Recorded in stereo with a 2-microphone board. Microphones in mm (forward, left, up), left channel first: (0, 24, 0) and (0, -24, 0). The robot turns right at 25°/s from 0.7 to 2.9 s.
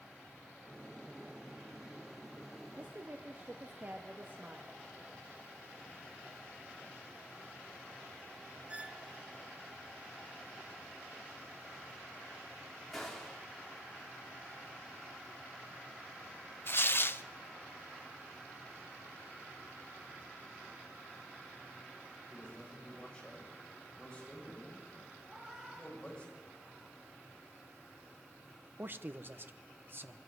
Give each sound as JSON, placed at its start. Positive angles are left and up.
{"t": 2.8, "sound": "a woman speaking", "side_deg": -35, "distance_m": 1.2}
{"t": 8.7, "sound": "a squeak", "side_deg": -30, "distance_m": 1.2}
{"t": 12.9, "sound": "a gunshot", "side_deg": 5, "distance_m": 3.5}
{"t": 16.7, "sound": "tearing paper", "side_deg": 50, "distance_m": 0.6}
{"t": 22.3, "sound": "a man speaking", "side_deg": 20, "distance_m": 6.5}
{"t": 25.3, "sound": "a cat meowing", "side_deg": -15, "distance_m": 4.5}
{"t": 28.8, "sound": "a man speaking", "side_deg": -45, "distance_m": 1.0}